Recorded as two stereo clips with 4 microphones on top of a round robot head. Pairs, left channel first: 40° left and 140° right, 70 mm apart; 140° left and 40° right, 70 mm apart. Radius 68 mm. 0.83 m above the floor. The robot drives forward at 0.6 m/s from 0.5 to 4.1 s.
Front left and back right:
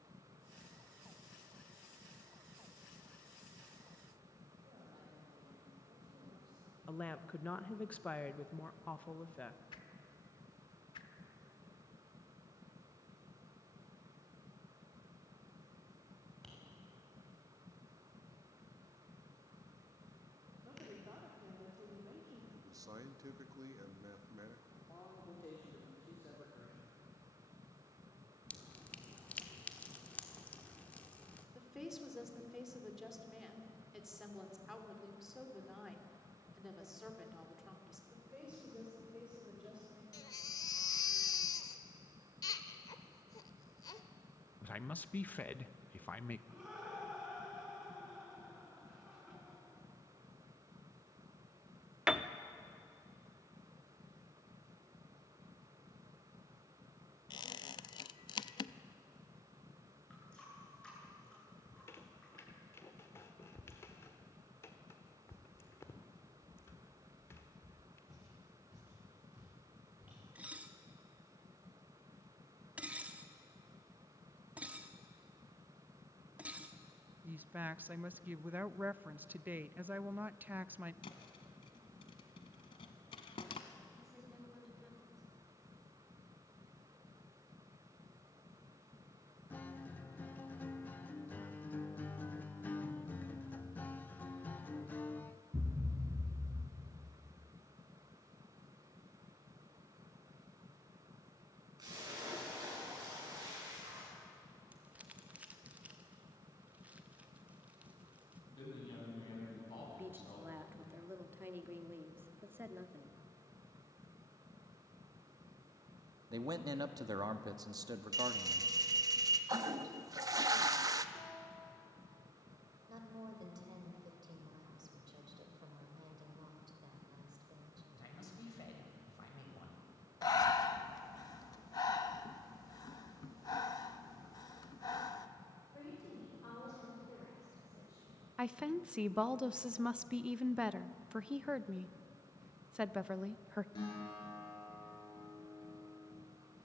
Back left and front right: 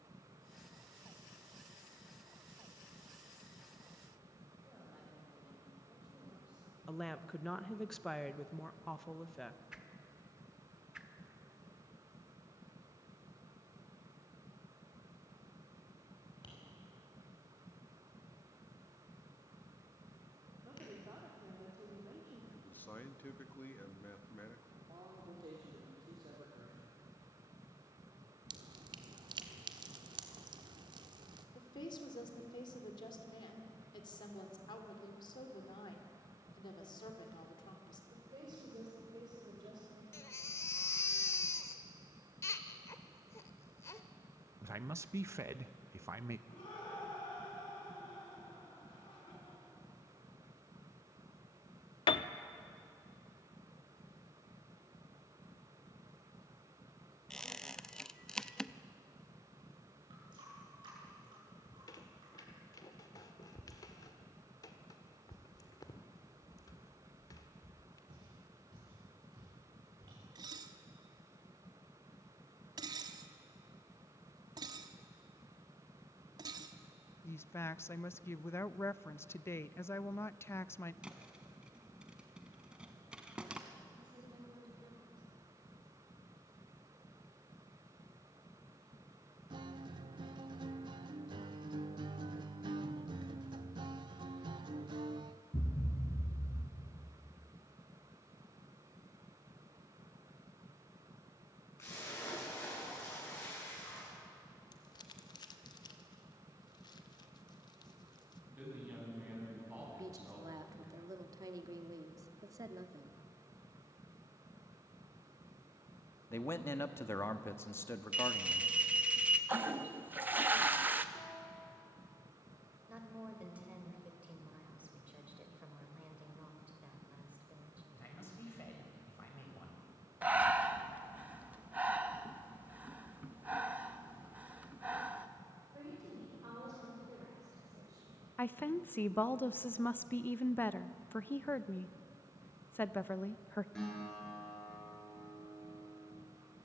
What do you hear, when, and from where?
4.6 s a woman speaking: 120° right, 5.5 m
6.9 s a woman speaking: 60° left, 0.9 m
9.7 s a whoosh: 40° left, 1.3 m
16.4 s tapping: 125° left, 5.5 m
20.6 s a woman speaking: 90° right, 3 m
22.5 s a man speaking: 160° right, 1.2 m
24.8 s a man speaking: 20° right, 3 m
28.5 s dripping: 30° right, 1.5 m
31.6 s a woman speaking: 135° left, 3 m
38.1 s a woman speaking: 65° right, 3.5 m
40.1 s a baby crying: 85° left, 0.8 m
44.6 s a man speaking: 15° right, 0.7 m
46.5 s laughter: 140° left, 8 m
52.1 s a piano: 140° left, 0.8 m
57.3 s a squeak: 55° left, 0.6 m
60.1 s a running tap: 35° right, 8.5 m
61.6 s a squeak: 100° left, 1.5 m
68.1 s footsteps: 60° right, 5.5 m; by 70.2 s 65° right, 8 m
70.3 s dishes clattering: 65° right, 1.3 m
77.2 s a woman speaking: 170° left, 0.6 m
81.0 s a thud: 35° left, 1.3 m
84.0 s a woman speaking: 50° right, 7 m
89.5 s a guitar: 25° right, 0.5 m
95.5 s a thud: 175° left, 3 m
101.8 s a splash: 170° right, 9.5 m
104.7 s crumpling: 150° left, 1.5 m
108.6 s a man speaking: 25° left, 7.5 m
109.9 s a woman speaking: 80° right, 1.7 m
116.3 s a man speaking: 165° right, 1.2 m
118.1 s a bell: 115° right, 1.5 m
119.5 s a toilet flushing: 105° right, 0.9 m
121.2 s a guitar: 85° left, 4 m
122.9 s a woman speaking: 115° right, 3 m
127.9 s a man speaking: 80° left, 4.5 m
130.2 s breathing: 25° left, 1.1 m
135.7 s a woman speaking: straight ahead, 4.5 m
138.4 s a woman speaking: 160° left, 0.6 m
143.8 s a guitar: 55° left, 9 m